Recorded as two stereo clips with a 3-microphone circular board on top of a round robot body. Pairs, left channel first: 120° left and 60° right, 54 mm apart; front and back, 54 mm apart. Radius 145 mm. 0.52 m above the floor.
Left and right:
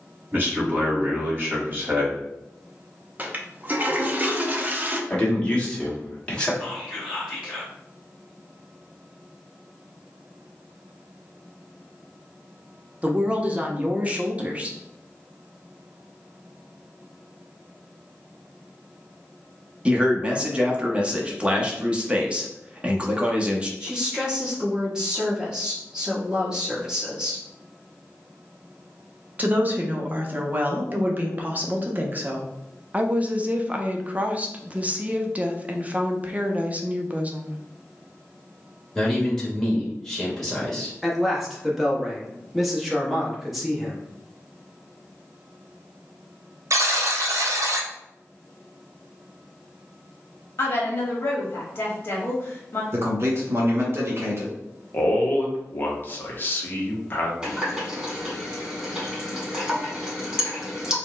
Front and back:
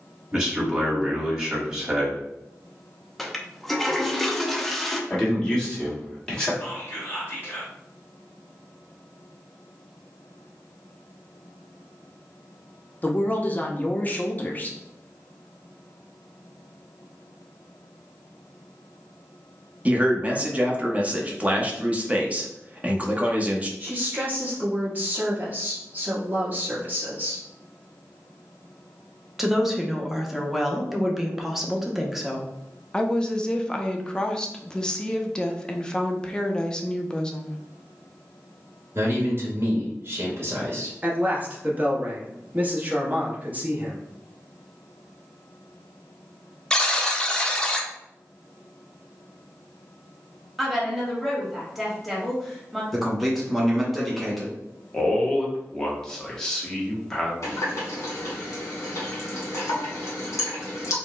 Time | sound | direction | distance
0.3 | a man speaking | 105° right | 1.8 m
3.2 | a toilet flushing | 85° right | 0.7 m
5.1 | a man speaking | 65° left | 1.4 m
6.6 | whispering | 50° left | 1.9 m
13.0 | a man speaking | 20° right | 0.8 m
19.9 | a man speaking | 120° right | 0.9 m
23.8 | a woman speaking | 130° right | 1.5 m
29.4 | a woman speaking | 95° right | 0.8 m
32.9 | a woman speaking | 55° right | 0.6 m
39.0 | a man speaking | 155° right | 1.5 m
41.0 | a man speaking | 145° right | 1.2 m
46.7 | a buzzer | 75° right | 0.6 m
50.6 | a woman speaking | 90° left | 1.4 m
52.9 | a man speaking | 90° right | 1.4 m
54.9 | a man speaking | 75° left | 1.0 m
57.4 | a running tap | 15° left | 1.3 m